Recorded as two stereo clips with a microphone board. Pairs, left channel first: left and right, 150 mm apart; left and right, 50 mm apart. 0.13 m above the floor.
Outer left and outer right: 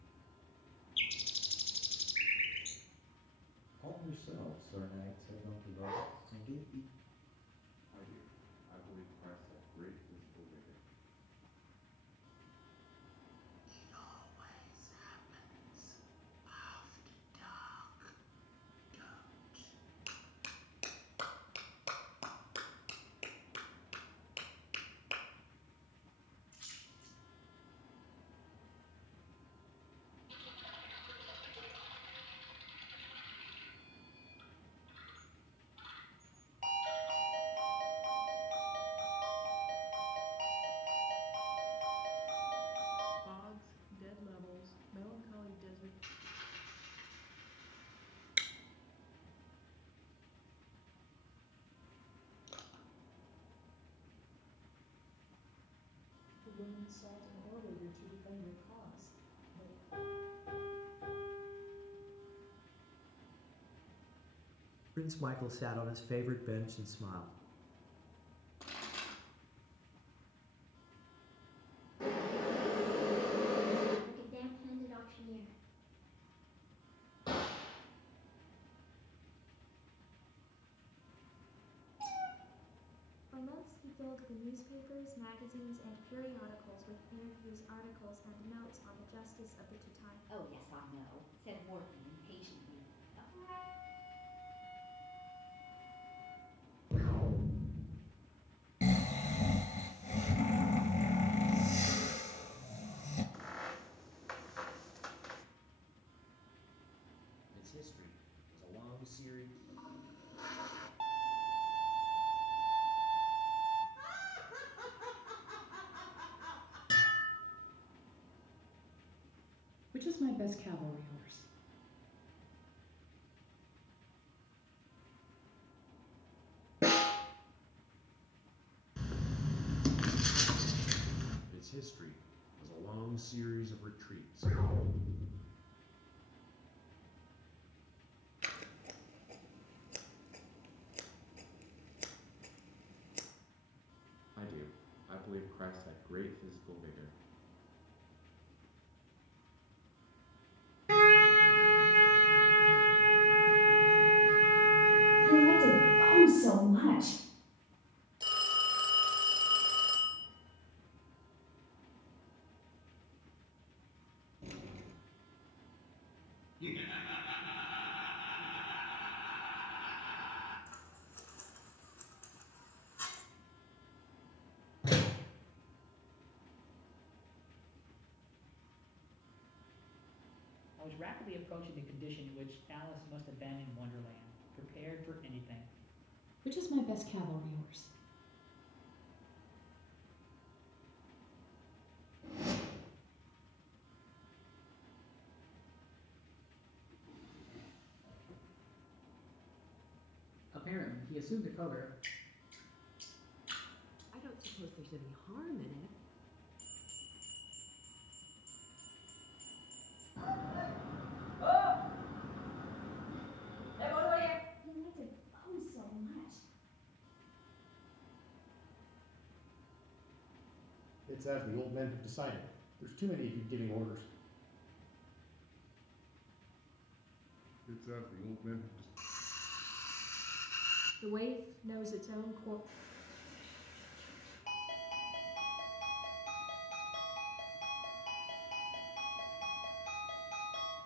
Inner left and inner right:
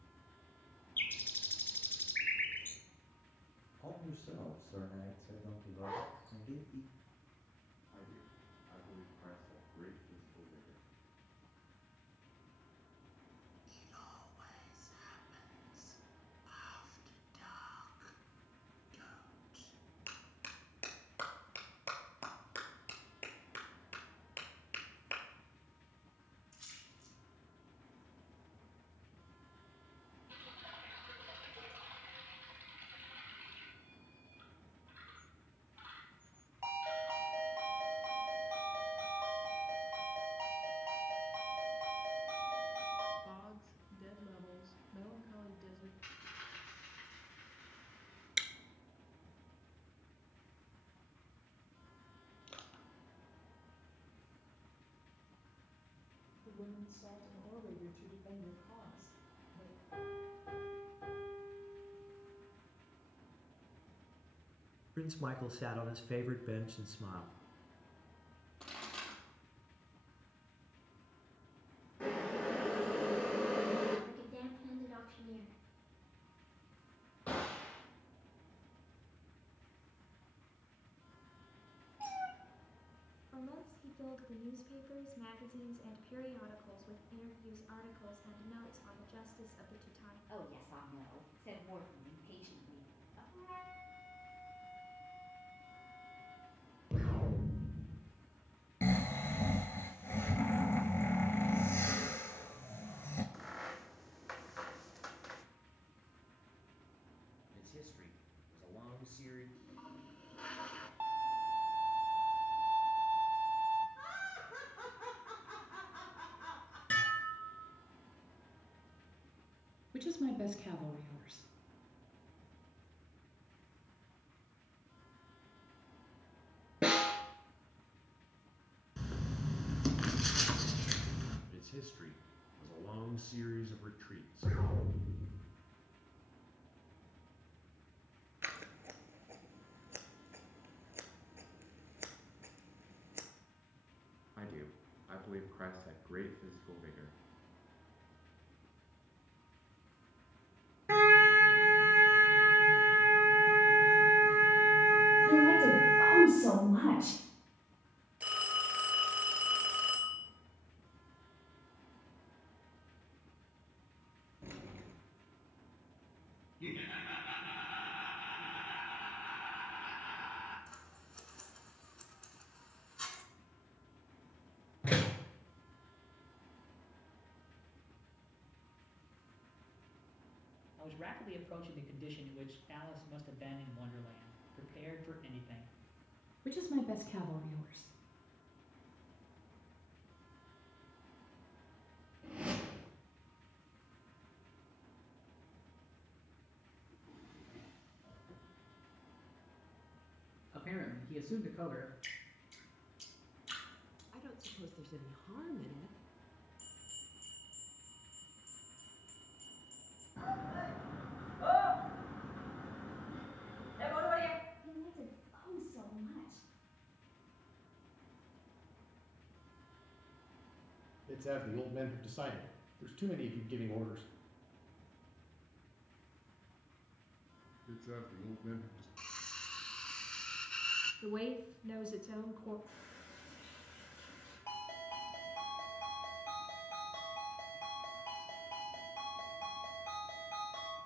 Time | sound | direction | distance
1.0 | a bird | 45° left (ahead or behind) | 0.9 m
3.8 | a man speaking | 65° left (ahead or behind) | 3.5 m
5.8 | a zipper | 55° left (ahead or behind) | 5 m
7.9 | a man speaking | 55° left (ahead or behind) | 4.5 m
13.7 | whispering | 10° right (ahead or behind) | 1.5 m
20.1 | a clap | 45° left (ahead or behind) | 2 m
26.5 | a splash | 10° left (ahead or behind) | 3.5 m
30.3 | typing on a keyboard | 45° right (ahead or behind) | 3 m
36.6 | a ringtone | 65° right (ahead or behind) | 2.0 m
43.2 | a woman speaking | 5° left (ahead or behind) | 1.4 m
46.0 | a dropped coin | 45° left (ahead or behind) | 5 m
48.4 | chewing | 10° right (ahead or behind) | 0.8 m
52.5 | crushing | 25° left (ahead or behind) | 1.0 m
56.4 | a woman speaking | 55° left (ahead or behind) | 4.5 m
59.9 | a piano | 50° left (ahead or behind) | 6 m
65.0 | a man speaking | 20° right (ahead or behind) | 1.1 m
68.6 | a pop | 15° left (ahead or behind) | 4.5 m
72.0 | boiling | 30° left (ahead or behind) | 5 m
74.1 | a woman speaking | 10° right (ahead or behind) | 2.0 m
77.3 | a gunshot | 30° left (ahead or behind) | 2 m
82.0 | a cat meowing | 40° right (ahead or behind) | 1.9 m
83.3 | a woman speaking | 20° left (ahead or behind) | 1.4 m
90.3 | a woman speaking | 45° left (ahead or behind) | 3 m
93.3 | a flute | 10° left (ahead or behind) | 4 m
96.9 | an explosion | 15° right (ahead or behind) | 2 m
98.8 | snoring | 55° left (ahead or behind) | 0.8 m
103.3 | a crack | centre (ahead or behind) | 1.0 m
107.5 | a man speaking | 30° left (ahead or behind) | 1.9 m
109.5 | a toilet flushing | 25° left (ahead or behind) | 0.6 m
111.0 | a violin | 45° right (ahead or behind) | 0.9 m
114.0 | laughter | 40° left (ahead or behind) | 6 m
116.9 | dishes clattering | 30° left (ahead or behind) | 1.4 m
119.9 | a woman speaking | 15° right (ahead or behind) | 1.8 m
126.8 | a snare drum | 20° right (ahead or behind) | 1.7 m
129.0 | writing | 5° left (ahead or behind) | 1.3 m
131.5 | a man speaking | 25° left (ahead or behind) | 1.6 m
134.4 | an explosion | 5° right (ahead or behind) | 2 m
138.4 | scissors | 60° right (ahead or behind) | 0.8 m
144.4 | a man speaking | 35° right (ahead or behind) | 1.5 m
150.9 | a trumpet | 60° right (ahead or behind) | 0.6 m
155.3 | a woman speaking | 70° left (ahead or behind) | 5 m
158.2 | a phone ringing | 30° right (ahead or behind) | 1.5 m
164.4 | keys jangling | 50° right (ahead or behind) | 1.3 m
166.6 | laughter | 35° left (ahead or behind) | 3 m
170.7 | scissors | 15° left (ahead or behind) | 1.1 m
174.8 | a door slam | 30° left (ahead or behind) | 1.3 m
180.8 | a man speaking | 10° left (ahead or behind) | 2.5 m
186.4 | a woman speaking | 45° left (ahead or behind) | 1.8 m
192.2 | a whoosh | 20° right (ahead or behind) | 1.4 m
196.9 | a drawer | 35° left (ahead or behind) | 5 m
200.5 | a man speaking | 30° left (ahead or behind) | 1.9 m
202.0 | dripping | 10° right (ahead or behind) | 4 m
204.1 | a woman speaking | 10° right (ahead or behind) | 1.1 m
206.6 | a bell | 75° left (ahead or behind) | 4 m
210.2 | a shout | 30° left (ahead or behind) | 2 m
214.6 | a woman speaking | 65° left (ahead or behind) | 4.5 m
221.1 | a man speaking | 20° right (ahead or behind) | 3 m
227.7 | a man speaking | 10° left (ahead or behind) | 1.5 m
229.0 | cutlery clinking | 20° left (ahead or behind) | 0.7 m
231.0 | a woman speaking | 25° right (ahead or behind) | 1.2 m
232.7 | a running tap | 50° left (ahead or behind) | 6 m
234.5 | a ringtone | 60° left (ahead or behind) | 2.5 m